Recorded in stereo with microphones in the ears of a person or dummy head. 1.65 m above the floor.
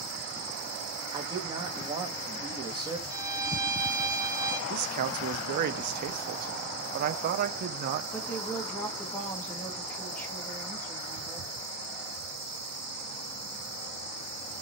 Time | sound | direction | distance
1.1 | a man speaking | 25° right (ahead or behind) | 2.5 m
3.1 | a violin | 20° right (ahead or behind) | 1.1 m
4.7 | a man speaking | 55° right (ahead or behind) | 1.3 m
8.1 | a woman speaking | 5° left (ahead or behind) | 2 m